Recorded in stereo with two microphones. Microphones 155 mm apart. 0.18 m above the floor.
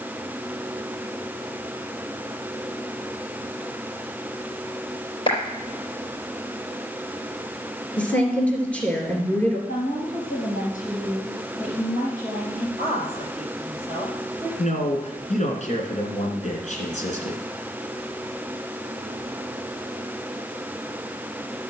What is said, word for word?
He sank into the chair and brooded over. I'm wonderful for the Montague that you might join in us, he said himself. No, you don't care for them one bit, she insisted.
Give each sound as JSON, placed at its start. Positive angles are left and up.
{"t": 5.3, "sound": "a clap", "side_deg": 35, "distance_m": 4.0}
{"t": 8.0, "sound": "a woman speaking", "side_deg": 10, "distance_m": 3.0}
{"t": 9.7, "sound": "a woman speaking", "side_deg": 60, "distance_m": 4.0}
{"t": 12.8, "sound": "a woman speaking", "side_deg": 45, "distance_m": 5.5}
{"t": 14.6, "sound": "a man speaking", "side_deg": 55, "distance_m": 2.0}